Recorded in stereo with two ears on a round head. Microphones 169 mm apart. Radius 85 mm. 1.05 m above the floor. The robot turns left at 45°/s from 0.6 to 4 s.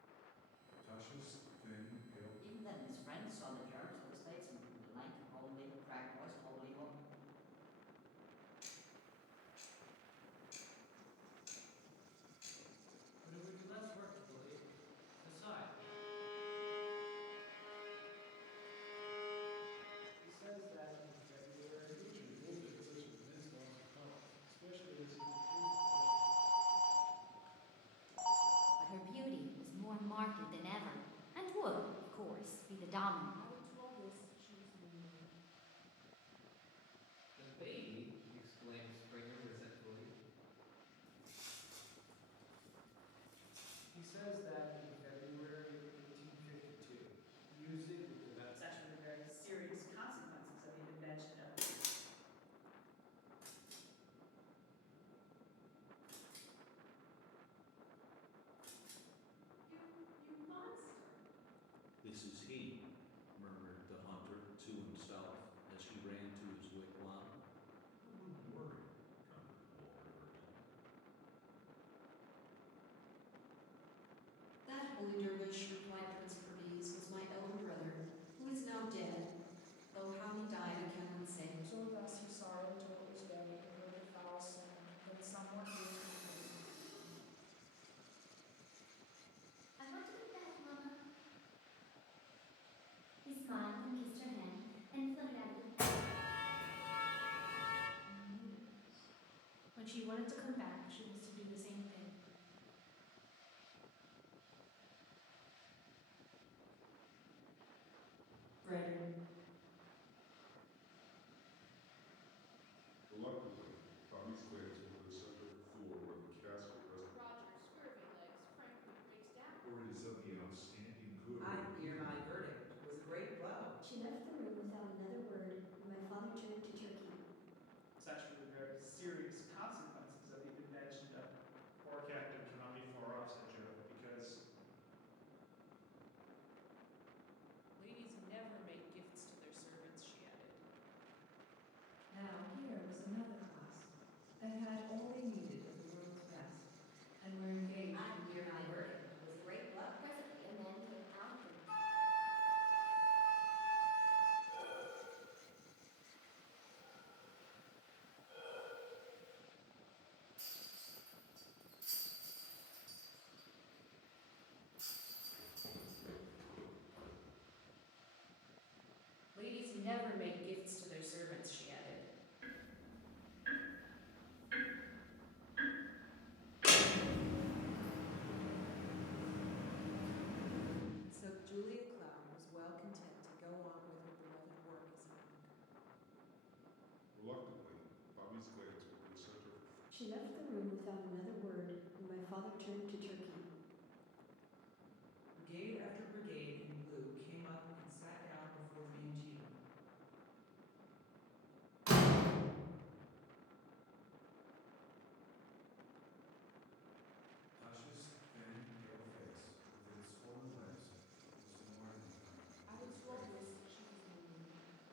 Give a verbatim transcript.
Tasha's doing well. Even then, his friends saw the germs outside, some people like to probably crack was totally up. But it would be less work to believe. Aside. He says that in February, especially as but her beauty was more marked than ever, and would, of course, be the dominant. I would call this choosing. The baby, exclaimed Springer resentfully. He says that in February eighteen fifty-two, music would develop such the very serious consequences of the invention of This is he, murmured the hunter to himself as he ran to his wigwam. Don't worry, That holy dervish, replied Prince Perviz, was my elder brother, who is now dead, though how he died I cannot say. So thus he sorrowed till it was dead, and heard the foul sound, but somewhat different. I want to be back, Mama. He smiled and kissed her hand, and fluttered out of the When she wanted to come back, she was to do the same thing. Frederick. Reluctantly, Tommy swayed to the center of the floor where the casket rested. Roger's scurvy legs frankly reached down. Or it is of the outstanding good. I hear my verdict. It was a great blow. She left the room without another word, and my father turned to Turkey. Such were the very serious consequences of the invention of. Poor Captain cannot be far off, said Joe, because. Ladies never make gifts to their servants, she added. Now here was another class that had all they needed of the world's best, and were engaged. I hear my verdict. It was a great blow. Presently a man came out and Ladies never make gifts to their servants, she added. So Julia Cloud was well content to go on with her beloved work as a monk. Reluctantly, Bobby's glance were the center. She left the room without another word, and my father turned to Turkey. Brigade after brigade in blue came up and sat down before the Angel. Tasha's thin, pale face, with its swollen lips, was more than I would swallow this.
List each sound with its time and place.
0.8 s a man speaking: 70° left, 1.2 m; by 2.3 s straight ahead, 1.2 m
2.4 s a man speaking: 40° left, 1.3 m; by 7.1 s 30° right, 1.3 m
8.6 s ticking: 30° left (ahead or behind), 0.8 m
13.2 s a man speaking: 60° left (ahead or behind), 1.1 m
15.8 s a violin: 15° left (ahead or behind), 0.6 m
20.2 s a man speaking: 45° right (ahead or behind), 1.4 m
21.8 s a man speaking: 30° right (ahead or behind), 0.8 m
25.2 s a phone ringing: 5° right (ahead or behind), 0.8 m
28.8 s a woman speaking: 5° left (ahead or behind), 0.7 m
33.4 s a woman speaking: 25° left (ahead or behind), 0.5 m
37.4 s a man speaking: 35° right (ahead or behind), 1.4 m
41.0 s footsteps: 15° right (ahead or behind), 1.2 m; by 43.8 s 20° right (ahead or behind), 1.4 m
43.9 s a man speaking: 65° left (ahead or behind), 1.1 m
48.5 s a woman speaking: 65° right (ahead or behind), 1.8 m
51.6 s a camera shutter: 35° left (ahead or behind), 0.7 m
53.4 s a camera shutter: 50° right (ahead or behind), 1.4 m
59.6 s a woman speaking: 55° right (ahead or behind), 1.2 m
62.0 s a man speaking: 60° left (ahead or behind), 0.5 m
68.0 s a man speaking: 70° right (ahead or behind), 1.8 m
74.7 s a woman speaking: 30° left (ahead or behind), 1.3 m
81.6 s a woman speaking: 70° left (ahead or behind), 0.9 m
85.6 s a cupboard door: 15° right (ahead or behind), 1.9 m
89.8 s a woman speaking: 20° left (ahead or behind), 1.1 m
93.2 s a woman speaking: 15° right (ahead or behind), 1.9 m
95.8 s an alarm: 10° left (ahead or behind), 1.1 m
98.0 s a woman speaking: 20° left (ahead or behind), 1.1 m
99.8 s a woman speaking: centre (ahead or behind), 0.8 m
106.4 s writing: 65° left (ahead or behind), 1.9 m
113.1 s a man speaking: 65° right (ahead or behind), 1.5 m
117.1 s a woman speaking: 25° right (ahead or behind), 0.6 m
119.6 s a man speaking: 35° right (ahead or behind), 1.7 m
121.4 s a woman speaking: 45° right (ahead or behind), 1.5 m
123.8 s a woman speaking: 70° right (ahead or behind), 1.6 m
128.0 s a woman speaking: 25° right (ahead or behind), 1.5 m
131.8 s a man speaking: 40° right (ahead or behind), 1.0 m
137.8 s a woman speaking: 40° left (ahead or behind), 0.6 m
142.1 s a woman speaking: 60° right (ahead or behind), 1.6 m
147.9 s a woman speaking: 35° right (ahead or behind), 1.4 m
150.0 s a woman speaking: 20° right (ahead or behind), 0.8 m
151.7 s a flute: 45° left (ahead or behind), 1.9 m
154.5 s breathing: 30° right (ahead or behind), 1.9 m
160.4 s a rattle: 70° right (ahead or behind), 1.4 m
165.3 s footsteps: 40° right (ahead or behind), 1.2 m; by 167.3 s 20° left (ahead or behind), 1.9 m
169.3 s a woman speaking: 10° right (ahead or behind), 1.1 m
172.4 s ticking: 55° right (ahead or behind), 0.8 m
176.6 s a door slam: 40° left (ahead or behind), 1.4 m
181.0 s a woman speaking: 35° left (ahead or behind), 0.6 m
187.2 s a man speaking: 50° right (ahead or behind), 0.6 m
189.9 s a woman speaking: 10° right (ahead or behind), 0.8 m
195.4 s a woman speaking: 40° left (ahead or behind), 2 m
201.9 s a door slam: 85° right, 0.8 m
207.6 s a man speaking: 20° right (ahead or behind), 1.6 m
212.7 s a woman speaking: 25° right (ahead or behind), 0.6 m